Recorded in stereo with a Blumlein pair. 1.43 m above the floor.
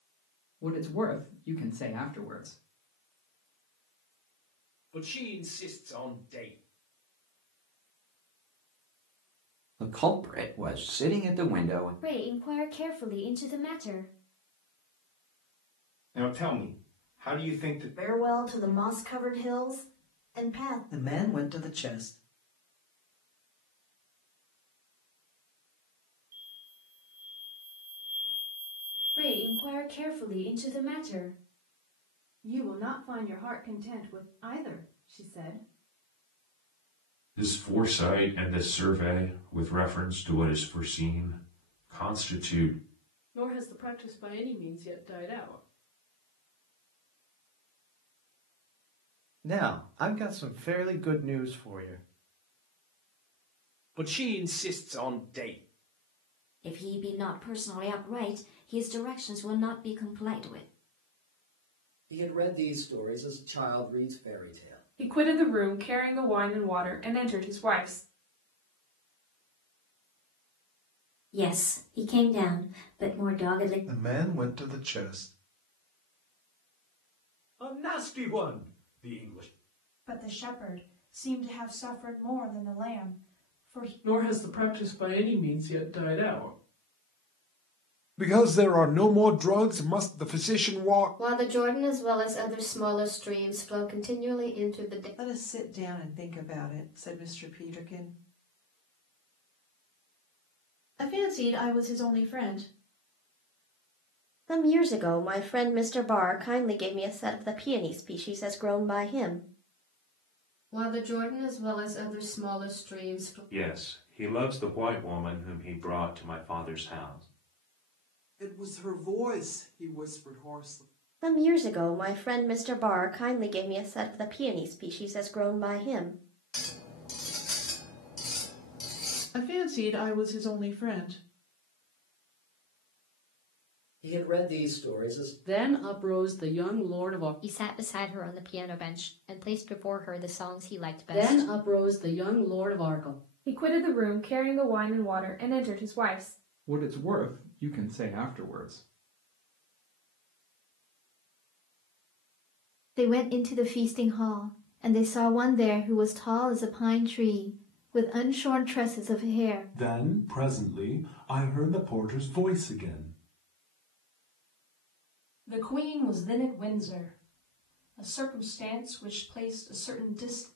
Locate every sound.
0.6 s a man speaking: 40° left, 1.3 m
4.9 s a man speaking: 50° left, 2.0 m
9.8 s a man speaking: 30° right, 0.7 m
12.0 s a woman speaking: 35° left, 1.1 m
16.1 s a man speaking: 25° left, 1.8 m
18.0 s a woman speaking: 50° left, 2 m
20.9 s a man speaking: 30° left, 1.2 m
26.3 s an explosion: 50° right, 0.6 m
29.2 s a woman speaking: 45° left, 2 m
32.4 s a woman speaking: 35° right, 0.8 m
37.4 s a man speaking: 55° left, 2.5 m
43.4 s a woman speaking: 50° left, 0.8 m
49.4 s a man speaking: 40° right, 0.6 m
54.0 s a man speaking: 15° right, 0.7 m
56.6 s a woman speaking: 25° left, 0.7 m
62.1 s a man speaking: 70° right, 0.7 m
65.0 s a woman speaking: 25° right, 1.2 m
71.3 s a woman speaking: 25° left, 1.9 m
73.9 s a man speaking: 25° right, 1.0 m
77.6 s a man speaking: straight ahead, 1.4 m
80.1 s a woman speaking: 10° left, 2.5 m
84.0 s a woman speaking: 60° left, 1.5 m
88.2 s a man speaking: 5° left, 0.5 m
91.2 s a woman speaking: straight ahead, 1.4 m
95.2 s a woman speaking: 30° left, 1.1 m
101.0 s a woman speaking: 15° left, 1.7 m
104.5 s a woman speaking: straight ahead, 0.7 m
110.7 s a woman speaking: 10° left, 2.5 m
113.5 s a man speaking: 15° left, 1.3 m
118.4 s a woman speaking: 5° left, 1.2 m
121.2 s a woman speaking: 20° right, 0.7 m
126.5 s a clink: 20° left, 1.1 m
129.3 s a woman speaking: 30° left, 0.9 m
134.0 s a man speaking: 70° left, 1.0 m
135.5 s a woman speaking: 5° right, 0.9 m
137.4 s a woman speaking: 30° left, 0.6 m
141.1 s a woman speaking: 20° left, 1.7 m
143.5 s a woman speaking: 35° right, 0.5 m
146.7 s a man speaking: 40° right, 0.5 m
153.0 s a woman speaking: 20° left, 0.6 m
159.7 s a man speaking: straight ahead, 1.7 m
165.5 s a woman speaking: 10° left, 2.5 m